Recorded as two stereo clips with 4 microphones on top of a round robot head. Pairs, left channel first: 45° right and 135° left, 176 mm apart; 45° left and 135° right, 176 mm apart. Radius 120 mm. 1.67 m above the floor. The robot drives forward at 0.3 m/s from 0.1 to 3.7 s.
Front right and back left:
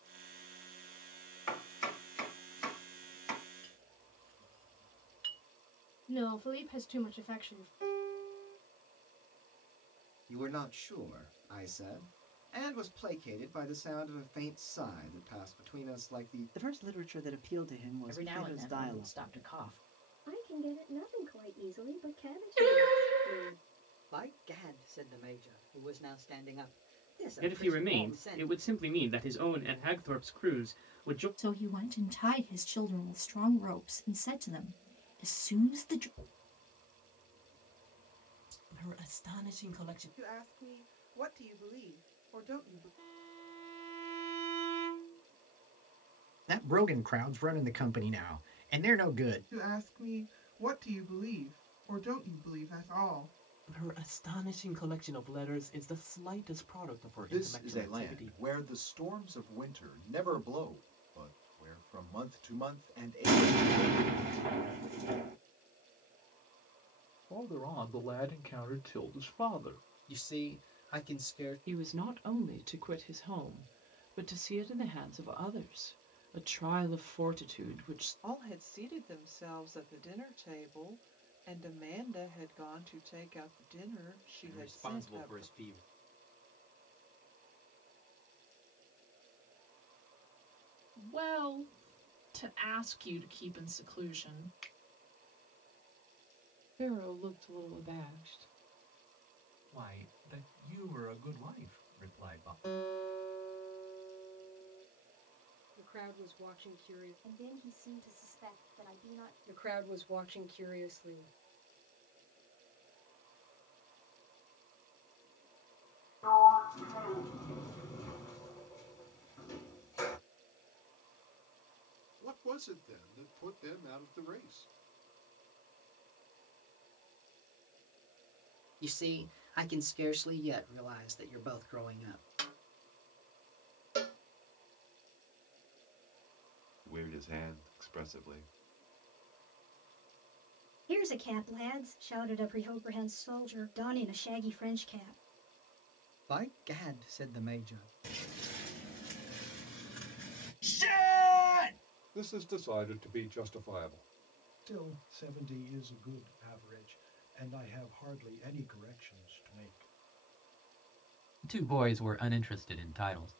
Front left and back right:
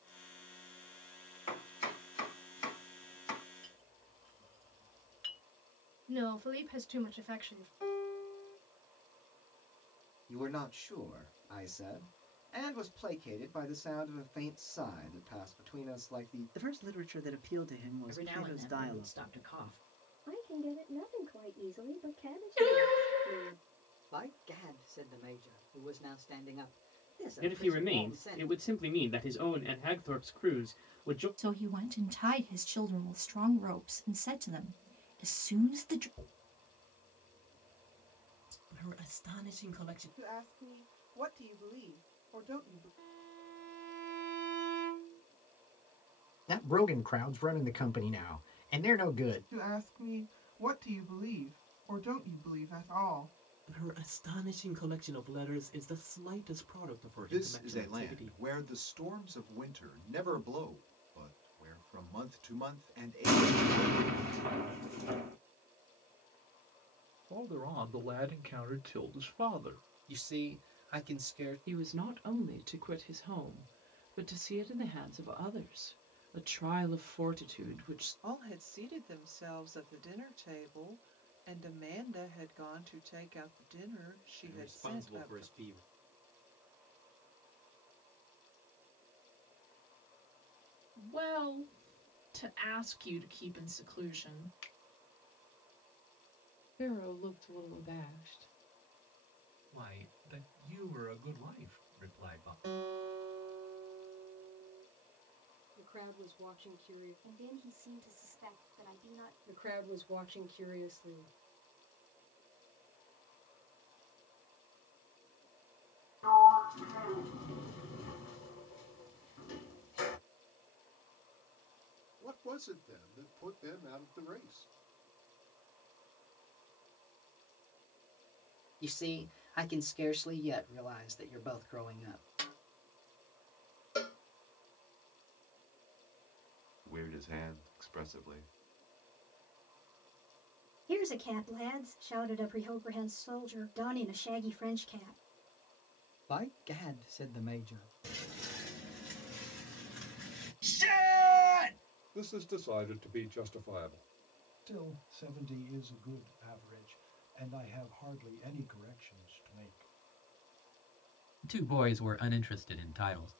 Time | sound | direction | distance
1.5 | chopping | 15° left | 1.5 m
3.6 | a clink | 165° right | 1.6 m
6.1 | a woman speaking | 110° right | 0.9 m
7.8 | a piano | 125° left | 1.3 m
10.3 | a man speaking | 135° left | 1.4 m
16.6 | a man speaking | 170° right | 0.5 m
18.1 | a man speaking | 140° right | 1.0 m
20.3 | a woman speaking | 150° left | 0.8 m
22.6 | singing | 150° left | 1.4 m
24.1 | a man speaking | 165° left | 1.1 m
27.4 | a man speaking | 115° left | 0.6 m
31.4 | a woman speaking | 95° right | 0.7 m
36.2 | a dropped coin | 145° left | 2 m
38.7 | a woman speaking | 165° right | 2 m
40.2 | a woman speaking | 165° left | 1.3 m
43.0 | a violin | 165° right | 0.6 m
46.5 | a man speaking | 110° left | 0.7 m
49.5 | a woman speaking | 170° left | 1.7 m
53.7 | a woman speaking | 130° right | 1.3 m
57.3 | a man speaking | 160° right | 1.1 m
63.2 | an explosion | 175° right | 1.8 m
67.3 | a man speaking | 115° right | 0.5 m
70.1 | a man speaking | 110° right | 1.1 m
71.7 | a woman speaking | 175° right | 0.8 m
78.2 | a woman speaking | 145° right | 0.8 m
84.5 | a man speaking | 135° right | 1.4 m
91.0 | a woman speaking | 170° right | 1.6 m
94.6 | a finger snap | 45° left | 0.8 m
96.8 | a woman speaking | 85° left | 0.5 m
99.7 | a man speaking | 150° right | 1.6 m
102.6 | a guitar | 115° right | 1.1 m
105.8 | a woman speaking | 165° left | 1.0 m
107.2 | a woman speaking | 155° right | 1.6 m
109.5 | a woman speaking | 175° left | 1.6 m
116.2 | a sliding door | 25° left | 0.6 m
122.2 | a man speaking | 150° left | 1.3 m
128.8 | a man speaking | 130° left | 1.0 m
132.4 | a snare drum | 160° left | 1.0 m
133.9 | a cowbell | 115° left | 0.9 m
136.8 | a man speaking | 175° right | 1.1 m
140.9 | a woman speaking | 150° left | 1.1 m
146.3 | a man speaking | 105° left | 0.6 m
148.0 | footsteps | 160° left | 1.9 m
150.6 | a shout | 95° right | 0.8 m
152.2 | a man speaking | straight behind | 1.1 m
154.7 | a man speaking | 170° left | 1.7 m
161.4 | a man speaking | 40° left | 0.6 m